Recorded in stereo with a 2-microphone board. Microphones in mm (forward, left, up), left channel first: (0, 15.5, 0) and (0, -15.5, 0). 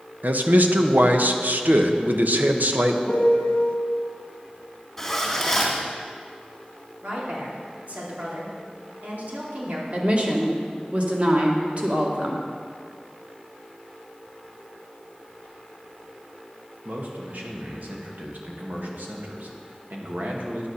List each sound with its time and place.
0.2 s a man speaking: 70° right (ahead or behind), 1.0 m
3.1 s a piano: 35° left (ahead or behind), 1.9 m
5.0 s a zipper: 10° left (ahead or behind), 2 m
7.0 s a woman speaking: 60° right (ahead or behind), 3 m
9.9 s a woman speaking: 45° right (ahead or behind), 1.9 m
16.9 s a man speaking: 65° right (ahead or behind), 1.9 m